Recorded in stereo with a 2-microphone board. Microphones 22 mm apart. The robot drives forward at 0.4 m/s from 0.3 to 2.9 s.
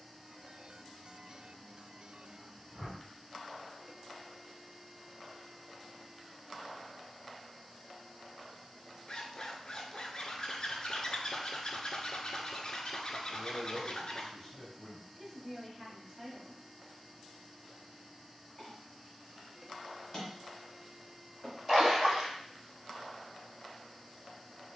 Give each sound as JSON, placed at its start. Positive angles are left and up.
{"t": 2.7, "sound": "a whoosh", "side_deg": 0, "distance_m": 1.0}
{"t": 9.1, "sound": "a zipper", "side_deg": 35, "distance_m": 0.5}
{"t": 13.3, "sound": "a man speaking", "side_deg": 20, "distance_m": 1.0}
{"t": 15.2, "sound": "a woman speaking", "side_deg": -20, "distance_m": 1.1}
{"t": 18.6, "sound": "a clink", "side_deg": 20, "distance_m": 1.7}
{"t": 21.7, "sound": "a splash", "side_deg": -15, "distance_m": 1.4}